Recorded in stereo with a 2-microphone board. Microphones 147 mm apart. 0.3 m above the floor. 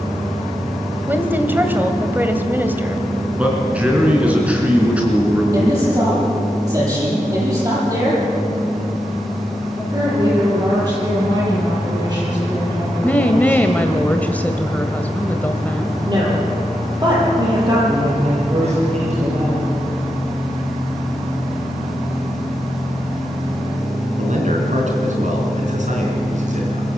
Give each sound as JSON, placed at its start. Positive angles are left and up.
{"t": 1.1, "sound": "a woman speaking", "side_deg": -15, "distance_m": 1.7}
{"t": 3.3, "sound": "a man speaking", "side_deg": -10, "distance_m": 4.0}
{"t": 5.5, "sound": "a man speaking", "side_deg": -30, "distance_m": 10.0}
{"t": 9.8, "sound": "a woman speaking", "side_deg": -30, "distance_m": 9.0}
{"t": 13.0, "sound": "a woman speaking", "side_deg": 10, "distance_m": 1.1}
{"t": 16.1, "sound": "a woman speaking", "side_deg": -35, "distance_m": 8.5}
{"t": 17.9, "sound": "a man speaking", "side_deg": -55, "distance_m": 8.5}
{"t": 24.2, "sound": "a man speaking", "side_deg": -65, "distance_m": 4.0}